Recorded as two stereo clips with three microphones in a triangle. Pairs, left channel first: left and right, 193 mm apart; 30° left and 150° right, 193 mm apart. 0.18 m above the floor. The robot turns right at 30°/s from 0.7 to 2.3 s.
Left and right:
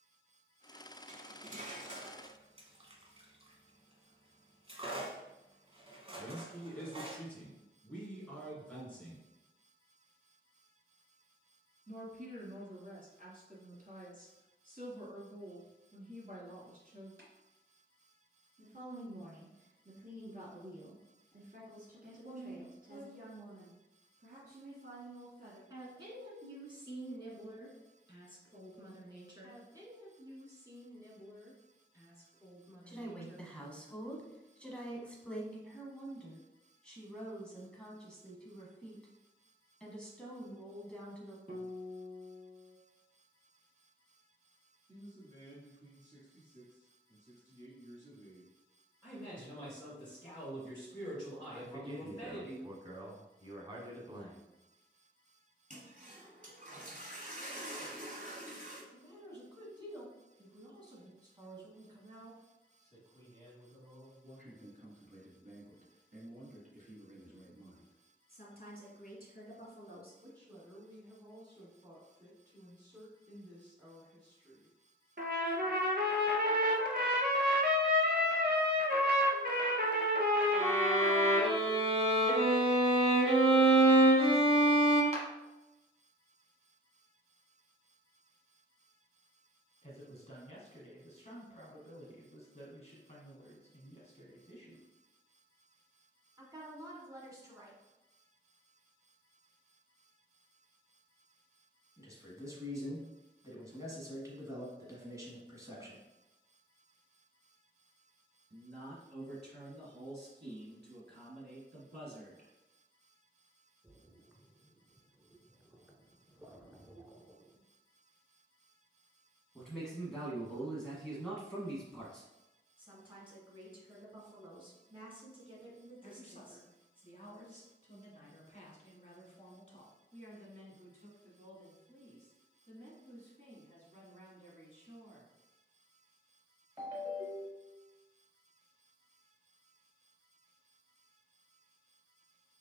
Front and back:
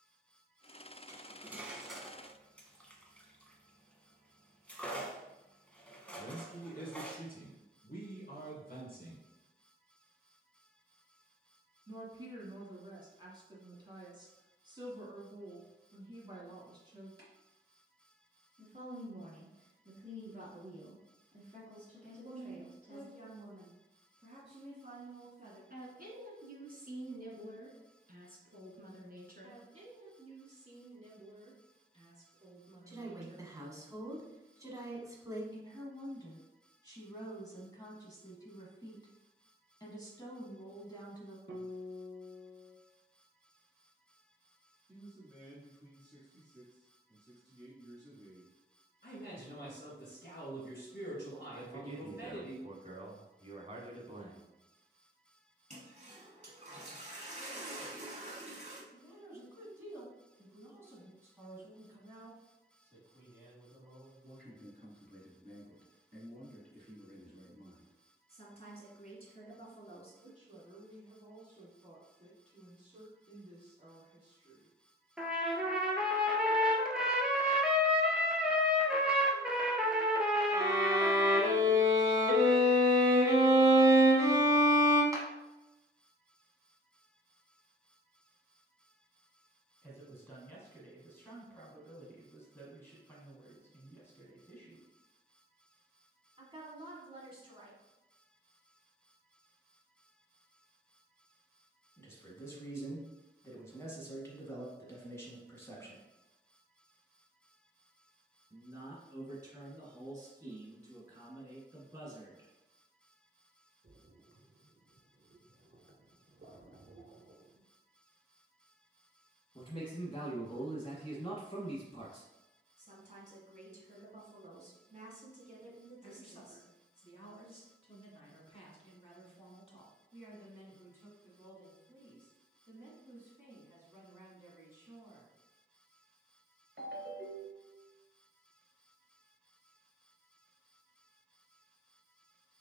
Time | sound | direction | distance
1.1 | cutlery clinking | 85° right | 0.8 m
6.2 | a man speaking | 10° left | 1.9 m
11.9 | a woman speaking | 95° right | 1.9 m
17.2 | tapping | 20° left | 2 m
18.6 | a woman speaking | 115° right | 1.5 m
22.0 | a woman speaking | 105° right | 1.8 m
25.7 | a woman speaking | 150° right | 2 m
29.4 | a woman speaking | 145° right | 1.1 m
32.9 | a woman speaking | 165° left | 1.0 m
35.5 | a woman speaking | 15° left | 1.1 m
41.5 | a guitar | 140° right | 2 m
44.9 | a man speaking | 95° right | 2.0 m
49.0 | a man speaking | 25° left | 2 m
51.5 | a man speaking | 135° right | 1.2 m
55.7 | a toilet flushing | 115° right | 1.2 m
58.9 | a man speaking | 95° right | 1.7 m
64.2 | a man speaking | 110° right | 2.5 m
68.3 | a woman speaking | 75° left | 2 m
70.2 | a woman speaking | 140° right | 1.3 m
75.2 | a trumpet | 65° right | 0.8 m
80.5 | a violin | 100° right | 0.9 m
85.1 | a clap | 90° right | 1.0 m
89.8 | a man speaking | 100° left | 1.7 m
96.4 | a woman speaking | 135° right | 1.6 m
102.0 | a man speaking | 35° right | 1.4 m
108.5 | a man speaking | 80° right | 2.5 m
113.8 | a splash | 170° right | 0.8 m
119.5 | a man speaking | 5° left | 1.1 m
122.8 | a woman speaking | 135° right | 2.0 m
126.0 | a man speaking | 65° left | 1.5 m
130.1 | a woman speaking | 80° right | 1.8 m
136.8 | a ringtone | 150° right | 1.2 m